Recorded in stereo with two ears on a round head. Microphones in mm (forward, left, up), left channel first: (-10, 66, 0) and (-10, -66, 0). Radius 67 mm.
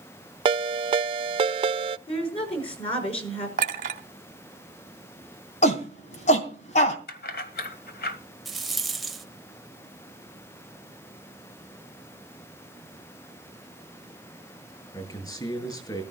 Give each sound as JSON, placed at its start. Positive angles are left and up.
{"t": 0.5, "sound": "a ringtone", "side_deg": -35, "distance_m": 0.5}
{"t": 2.1, "sound": "a woman speaking", "side_deg": 40, "distance_m": 6.0}
{"t": 3.6, "sound": "a clink", "side_deg": -50, "distance_m": 1.7}
{"t": 5.6, "sound": "a shout", "side_deg": 50, "distance_m": 3.0}
{"t": 7.1, "sound": "keys jangling", "side_deg": 75, "distance_m": 1.6}
{"t": 8.4, "sound": "a rattle", "side_deg": 0, "distance_m": 1.1}
{"t": 14.9, "sound": "a man speaking", "side_deg": 30, "distance_m": 7.0}